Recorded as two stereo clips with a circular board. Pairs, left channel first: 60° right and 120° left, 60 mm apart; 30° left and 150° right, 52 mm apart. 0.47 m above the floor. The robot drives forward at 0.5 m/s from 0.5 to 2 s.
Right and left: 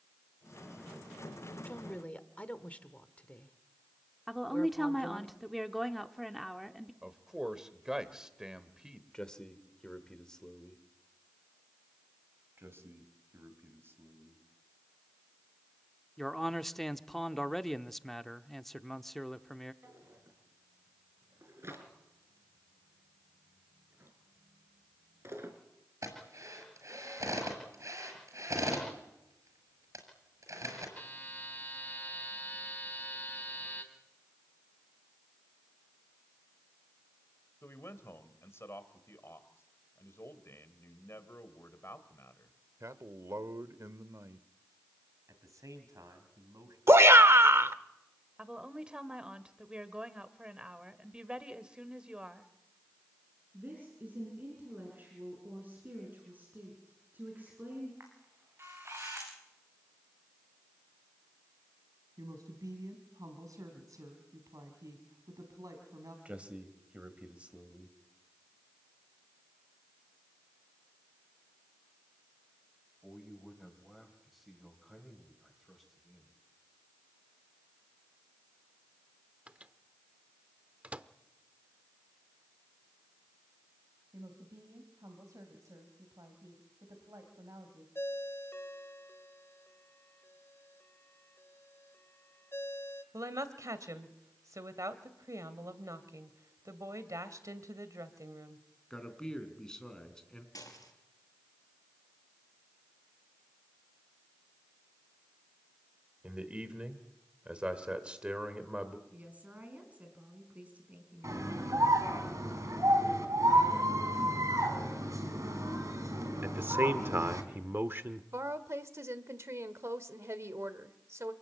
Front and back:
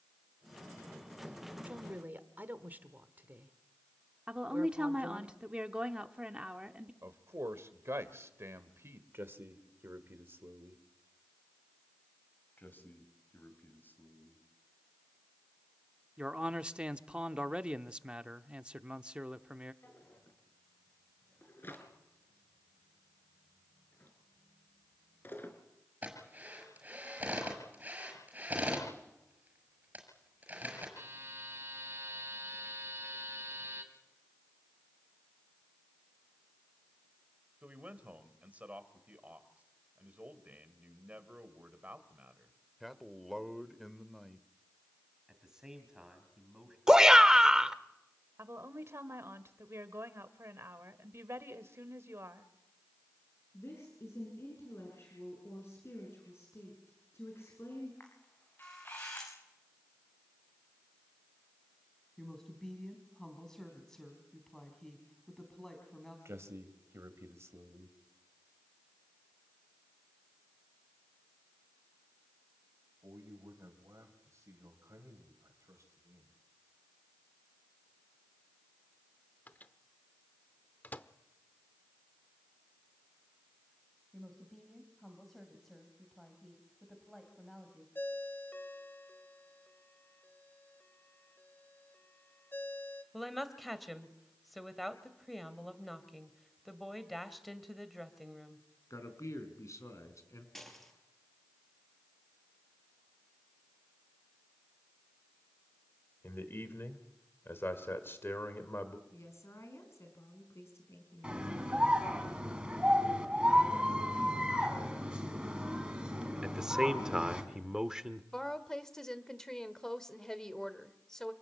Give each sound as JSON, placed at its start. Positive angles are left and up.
{"t": 1.6, "sound": "a woman speaking", "azimuth_deg": -105, "distance_m": 1.6}
{"t": 4.3, "sound": "a woman speaking", "azimuth_deg": -155, "distance_m": 1.1}
{"t": 7.0, "sound": "a man speaking", "azimuth_deg": -160, "distance_m": 1.7}
{"t": 9.1, "sound": "a man speaking", "azimuth_deg": -135, "distance_m": 1.9}
{"t": 12.6, "sound": "a man speaking", "azimuth_deg": 75, "distance_m": 3.0}
{"t": 16.2, "sound": "a man speaking", "azimuth_deg": -140, "distance_m": 0.7}
{"t": 19.8, "sound": "a drawer", "azimuth_deg": 75, "distance_m": 3.5}
{"t": 26.0, "sound": "a drill", "azimuth_deg": 150, "distance_m": 6.5}
{"t": 31.0, "sound": "a buzzer", "azimuth_deg": -120, "distance_m": 2.5}
{"t": 37.6, "sound": "a man speaking", "azimuth_deg": -95, "distance_m": 2.5}
{"t": 42.8, "sound": "a man speaking", "azimuth_deg": 120, "distance_m": 1.2}
{"t": 45.3, "sound": "a man speaking", "azimuth_deg": 130, "distance_m": 3.0}
{"t": 46.9, "sound": "a shout", "azimuth_deg": 135, "distance_m": 1.1}
{"t": 48.4, "sound": "a woman speaking", "azimuth_deg": -170, "distance_m": 1.6}
{"t": 53.5, "sound": "a woman speaking", "azimuth_deg": 60, "distance_m": 6.0}
{"t": 58.0, "sound": "a camera shutter", "azimuth_deg": 75, "distance_m": 7.5}
{"t": 62.2, "sound": "a woman speaking", "azimuth_deg": 110, "distance_m": 4.0}
{"t": 66.2, "sound": "a man speaking", "azimuth_deg": -175, "distance_m": 2.5}
{"t": 73.0, "sound": "a man speaking", "azimuth_deg": -150, "distance_m": 3.5}
{"t": 79.5, "sound": "a microwave", "azimuth_deg": 65, "distance_m": 0.8}
{"t": 84.1, "sound": "a woman speaking", "azimuth_deg": 115, "distance_m": 3.5}
{"t": 88.0, "sound": "a ringtone", "azimuth_deg": -20, "distance_m": 1.3}
{"t": 93.1, "sound": "a woman speaking", "azimuth_deg": 120, "distance_m": 2.0}
{"t": 98.9, "sound": "a man speaking", "azimuth_deg": 20, "distance_m": 4.0}
{"t": 100.5, "sound": "dishes clattering", "azimuth_deg": -55, "distance_m": 5.5}
{"t": 106.2, "sound": "a man speaking", "azimuth_deg": 55, "distance_m": 2.0}
{"t": 109.1, "sound": "a woman speaking", "azimuth_deg": 55, "distance_m": 5.0}
{"t": 111.2, "sound": "a scream", "azimuth_deg": 135, "distance_m": 5.0}
{"t": 116.4, "sound": "a man speaking", "azimuth_deg": 140, "distance_m": 1.1}
{"t": 118.3, "sound": "a woman speaking", "azimuth_deg": 105, "distance_m": 1.6}